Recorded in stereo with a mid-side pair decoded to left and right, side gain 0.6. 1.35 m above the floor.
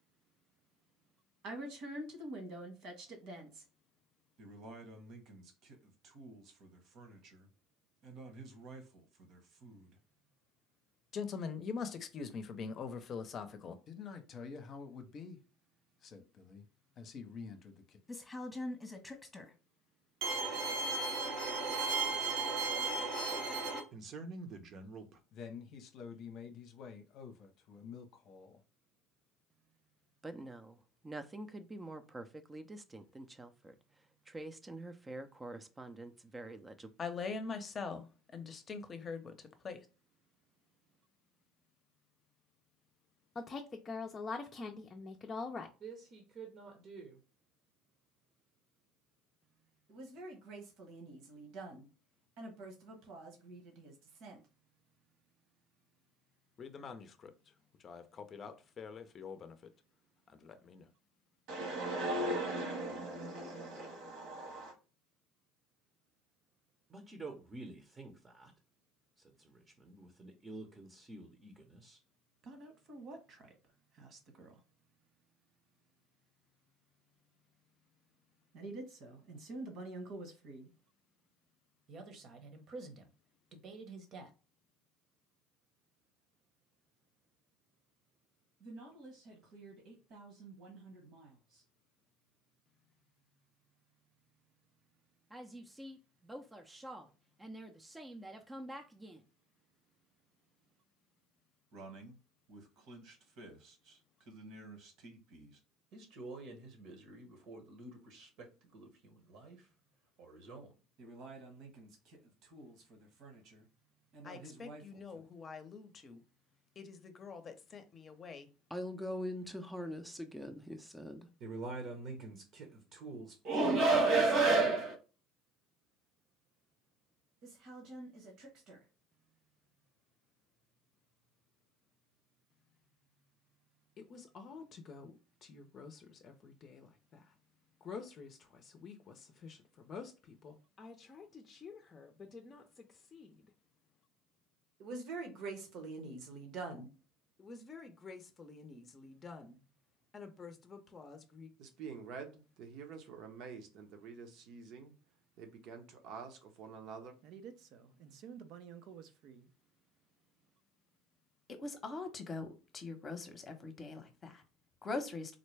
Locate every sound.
1.4 s a woman speaking: 70° right, 1.4 m
4.4 s a man speaking: 55° right, 1.1 m
11.1 s a man speaking: 45° left, 0.6 m
13.9 s a man speaking: 45° left, 0.7 m
18.1 s a woman speaking: 15° left, 1.1 m
20.2 s a violin: 65° right, 1.2 m
23.9 s a man speaking: 50° right, 0.8 m
25.3 s a man speaking: 60° left, 0.7 m
30.2 s a woman speaking: 20° right, 0.5 m
37.0 s a woman speaking: 30° left, 0.7 m
43.4 s a woman speaking: 25° left, 0.5 m
45.8 s a woman speaking: 55° right, 0.9 m
49.9 s a woman speaking: 70° right, 1.3 m
56.6 s a man speaking: 35° left, 0.6 m
61.5 s a whoosh: 70° right, 1.4 m
66.9 s a man speaking: 25° right, 0.8 m
72.4 s a woman speaking: 50° right, 1.1 m
78.5 s a man speaking: 60° right, 1.3 m
81.9 s a man speaking: 50° right, 1.0 m
88.6 s a woman speaking: 60° right, 1.2 m
95.3 s a woman speaking: 15° right, 0.5 m
101.7 s a man speaking: 65° right, 1.3 m
105.9 s a man speaking: 70° right, 1.2 m
111.0 s a man speaking: 60° right, 1.2 m
114.2 s a woman speaking: 30° left, 0.7 m
118.7 s a woman speaking: 5° right, 0.6 m
121.4 s a man speaking: 55° right, 0.9 m
123.5 s a shout: 65° right, 1.3 m
127.4 s a woman speaking: 65° right, 1.2 m
134.0 s a woman speaking: 45° left, 0.5 m
140.8 s a woman speaking: 25° left, 0.6 m
144.8 s a woman speaking: 65° right, 1.1 m
147.4 s a woman speaking: 25° left, 0.6 m
151.6 s a man speaking: 65° right, 0.9 m
157.2 s a man speaking: 65° right, 0.6 m
161.5 s a woman speaking: 25° left, 0.9 m